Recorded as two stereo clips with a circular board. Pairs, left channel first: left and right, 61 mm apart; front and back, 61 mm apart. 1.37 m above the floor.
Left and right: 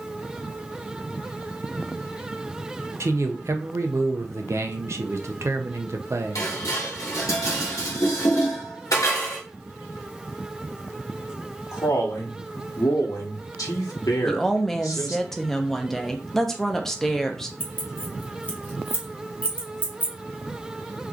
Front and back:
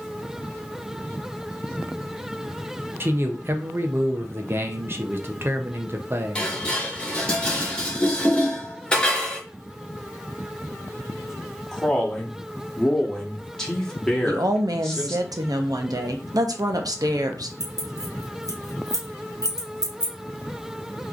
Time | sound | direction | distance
3.0 | a man speaking | 130° right | 0.6 m
6.3 | dishes clattering | 75° left | 1.2 m
11.7 | a man speaking | 80° left | 1.2 m
14.2 | a woman speaking | 175° left | 0.6 m
17.6 | keys jangling | 160° left | 1.1 m